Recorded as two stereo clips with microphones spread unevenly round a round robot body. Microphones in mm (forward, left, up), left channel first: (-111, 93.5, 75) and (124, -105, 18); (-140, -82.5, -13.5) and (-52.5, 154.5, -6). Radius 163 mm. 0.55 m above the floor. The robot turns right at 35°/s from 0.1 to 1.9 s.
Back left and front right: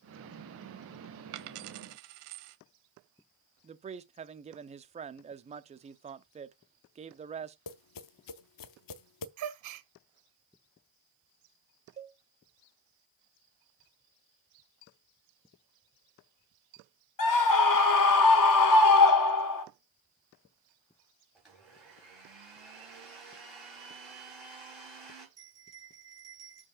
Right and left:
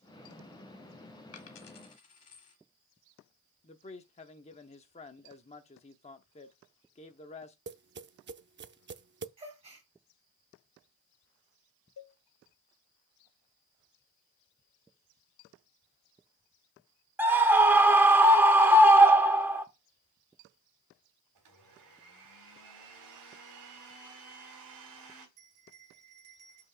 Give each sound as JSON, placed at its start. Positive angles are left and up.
{"t": 1.3, "sound": "a dropped coin", "azimuth_deg": -60, "distance_m": 0.9}
{"t": 3.6, "sound": "a man speaking", "azimuth_deg": -65, "distance_m": 0.7}
{"t": 7.7, "sound": "tapping", "azimuth_deg": 115, "distance_m": 0.7}
{"t": 9.4, "sound": "a gasp", "azimuth_deg": -5, "distance_m": 1.1}
{"t": 12.0, "sound": "a cowbell", "azimuth_deg": -105, "distance_m": 1.6}
{"t": 17.2, "sound": "a scream", "azimuth_deg": 150, "distance_m": 1.7}
{"t": 21.4, "sound": "a blender", "azimuth_deg": 45, "distance_m": 4.0}
{"t": 25.4, "sound": "a bell", "azimuth_deg": 40, "distance_m": 4.0}